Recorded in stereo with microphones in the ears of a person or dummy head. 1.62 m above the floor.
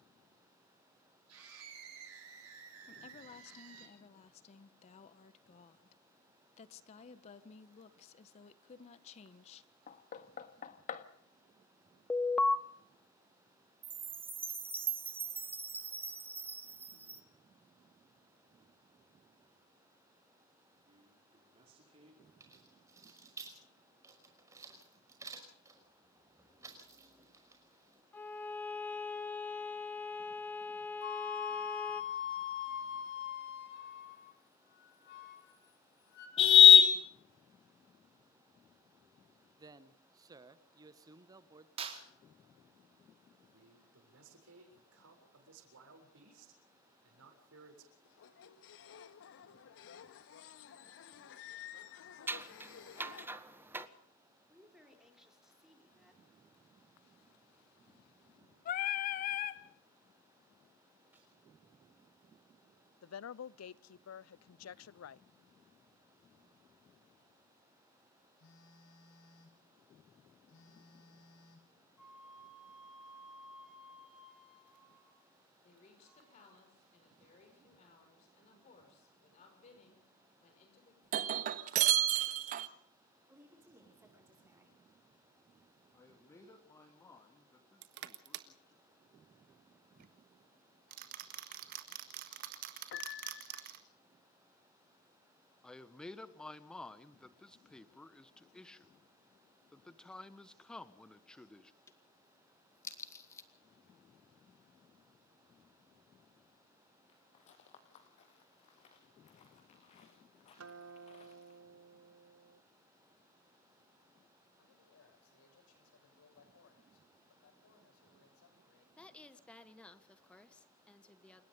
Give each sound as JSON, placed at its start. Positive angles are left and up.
{"t": 1.3, "sound": "a scream", "side_deg": -80, "distance_m": 7.5}
{"t": 2.9, "sound": "a woman speaking", "side_deg": 40, "distance_m": 1.3}
{"t": 9.9, "sound": "knocking", "side_deg": 45, "distance_m": 1.6}
{"t": 12.1, "sound": "an alarm", "side_deg": 10, "distance_m": 1.0}
{"t": 13.8, "sound": "a chime", "side_deg": -15, "distance_m": 1.8}
{"t": 20.7, "sound": "a man speaking", "side_deg": -30, "distance_m": 5.0}
{"t": 22.4, "sound": "keys jangling", "side_deg": -20, "distance_m": 5.5}
{"t": 28.1, "sound": "a violin", "side_deg": 15, "distance_m": 1.1}
{"t": 31.0, "sound": "a flute", "side_deg": 55, "distance_m": 3.0}
{"t": 36.4, "sound": "a car horn", "side_deg": 35, "distance_m": 4.0}
{"t": 39.6, "sound": "a man speaking", "side_deg": -15, "distance_m": 1.1}
{"t": 41.8, "sound": "a clap", "side_deg": -35, "distance_m": 3.5}
{"t": 43.4, "sound": "a man speaking", "side_deg": -70, "distance_m": 7.0}
{"t": 48.0, "sound": "a squeak", "side_deg": 70, "distance_m": 1.6}
{"t": 52.3, "sound": "scissors", "side_deg": -15, "distance_m": 1.2}
{"t": 54.5, "sound": "a woman speaking", "side_deg": -10, "distance_m": 5.0}
{"t": 58.6, "sound": "singing", "side_deg": 50, "distance_m": 1.6}
{"t": 61.1, "sound": "tapping", "side_deg": -5, "distance_m": 7.0}
{"t": 63.0, "sound": "a woman speaking", "side_deg": 75, "distance_m": 0.7}
{"t": 68.4, "sound": "a phone buzzing", "side_deg": 65, "distance_m": 5.0}
{"t": 72.0, "sound": "a flute", "side_deg": 0, "distance_m": 6.0}
{"t": 75.6, "sound": "a woman speaking", "side_deg": 40, "distance_m": 6.0}
{"t": 81.0, "sound": "breaking glass", "side_deg": -45, "distance_m": 1.1}
{"t": 83.3, "sound": "a woman speaking", "side_deg": -10, "distance_m": 5.5}
{"t": 85.9, "sound": "a man speaking", "side_deg": 20, "distance_m": 3.0}
{"t": 87.8, "sound": "crushing", "side_deg": -55, "distance_m": 1.1}
{"t": 90.0, "sound": "ticking", "side_deg": -50, "distance_m": 1.7}
{"t": 92.9, "sound": "a piano", "side_deg": 50, "distance_m": 0.8}
{"t": 95.6, "sound": "a man speaking", "side_deg": 10, "distance_m": 1.3}
{"t": 101.9, "sound": "a crack", "side_deg": 10, "distance_m": 2.0}
{"t": 107.1, "sound": "footsteps", "side_deg": 35, "distance_m": 2.5}
{"t": 110.6, "sound": "a guitar", "side_deg": -75, "distance_m": 0.7}
{"t": 114.6, "sound": "a man speaking", "side_deg": 75, "distance_m": 7.0}
{"t": 119.0, "sound": "a woman speaking", "side_deg": 5, "distance_m": 1.6}